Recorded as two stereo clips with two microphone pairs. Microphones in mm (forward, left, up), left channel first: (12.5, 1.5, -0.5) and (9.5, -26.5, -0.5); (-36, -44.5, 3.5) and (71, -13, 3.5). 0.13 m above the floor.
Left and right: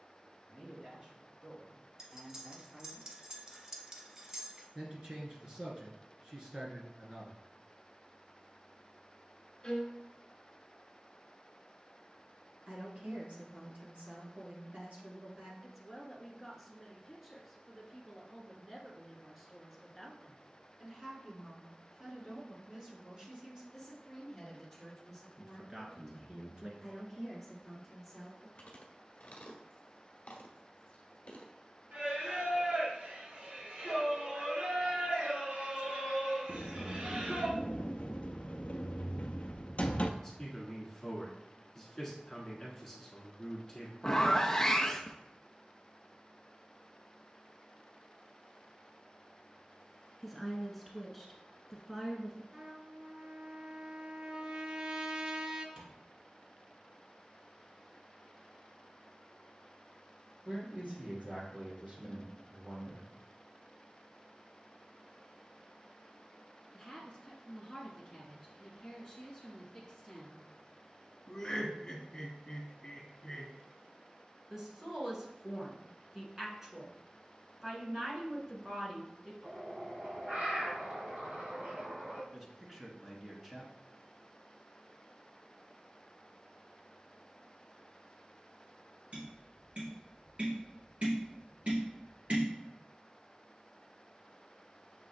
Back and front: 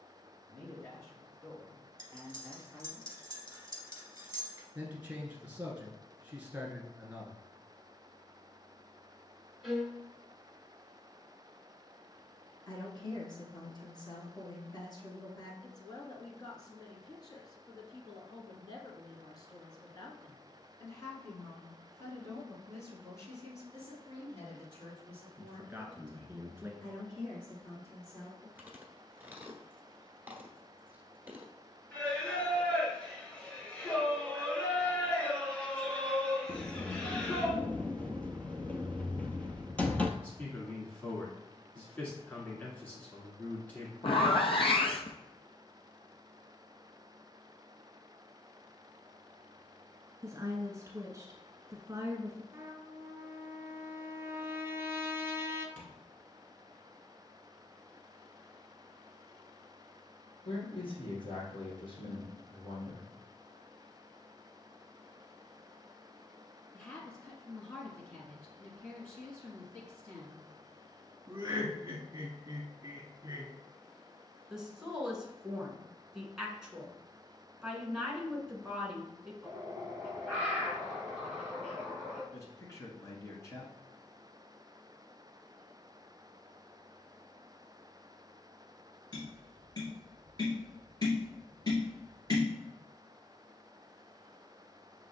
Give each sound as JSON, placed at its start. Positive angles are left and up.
{"t": 0.5, "sound": "a man speaking", "azimuth_deg": -145, "distance_m": 2.0}
{"t": 2.0, "sound": "cutlery clinking", "azimuth_deg": -40, "distance_m": 1.1}
{"t": 4.8, "sound": "a man speaking", "azimuth_deg": -55, "distance_m": 1.6}
{"t": 9.6, "sound": "a violin", "azimuth_deg": 105, "distance_m": 1.9}
{"t": 12.7, "sound": "a woman speaking", "azimuth_deg": -120, "distance_m": 1.9}
{"t": 15.6, "sound": "a woman speaking", "azimuth_deg": -170, "distance_m": 1.3}
{"t": 20.8, "sound": "a woman speaking", "azimuth_deg": -130, "distance_m": 1.6}
{"t": 23.7, "sound": "a woman speaking", "azimuth_deg": -175, "distance_m": 2.5}
{"t": 25.4, "sound": "a man speaking", "azimuth_deg": -50, "distance_m": 1.8}
{"t": 26.8, "sound": "a woman speaking", "azimuth_deg": 175, "distance_m": 1.8}
{"t": 28.6, "sound": "chewing", "azimuth_deg": 85, "distance_m": 0.9}
{"t": 31.9, "sound": "singing", "azimuth_deg": -85, "distance_m": 1.4}
{"t": 36.5, "sound": "a sliding door", "azimuth_deg": 120, "distance_m": 0.5}
{"t": 40.2, "sound": "a man speaking", "azimuth_deg": 155, "distance_m": 1.3}
{"t": 44.0, "sound": "a zipper", "azimuth_deg": 165, "distance_m": 0.6}
{"t": 50.2, "sound": "a woman speaking", "azimuth_deg": -5, "distance_m": 1.3}
{"t": 52.5, "sound": "a trumpet", "azimuth_deg": -45, "distance_m": 0.5}
{"t": 55.8, "sound": "tapping", "azimuth_deg": -120, "distance_m": 1.7}
{"t": 60.5, "sound": "a man speaking", "azimuth_deg": -135, "distance_m": 2.5}
{"t": 66.7, "sound": "a woman speaking", "azimuth_deg": 170, "distance_m": 1.3}
{"t": 71.3, "sound": "laughter", "azimuth_deg": 30, "distance_m": 1.2}
{"t": 74.5, "sound": "a woman speaking", "azimuth_deg": -60, "distance_m": 1.2}
{"t": 79.4, "sound": "a bird", "azimuth_deg": -80, "distance_m": 2.5}
{"t": 82.3, "sound": "a man speaking", "azimuth_deg": -160, "distance_m": 1.1}
{"t": 89.1, "sound": "tapping", "azimuth_deg": -120, "distance_m": 2.0}